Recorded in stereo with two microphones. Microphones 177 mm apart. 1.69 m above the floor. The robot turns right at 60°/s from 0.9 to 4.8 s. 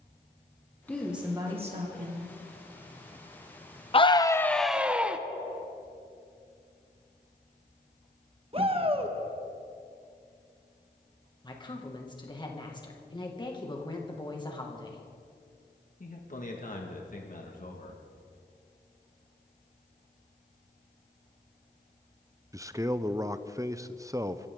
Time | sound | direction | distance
0.9 | a woman speaking | 170° left | 1.7 m
3.9 | a scream | 135° left | 0.8 m
8.5 | a shout | 30° right (ahead or behind) | 1.6 m
11.4 | a woman speaking | 25° left (ahead or behind) | 2 m
16.0 | a man speaking | 50° left (ahead or behind) | 1.8 m
22.5 | a man speaking | 20° right (ahead or behind) | 0.6 m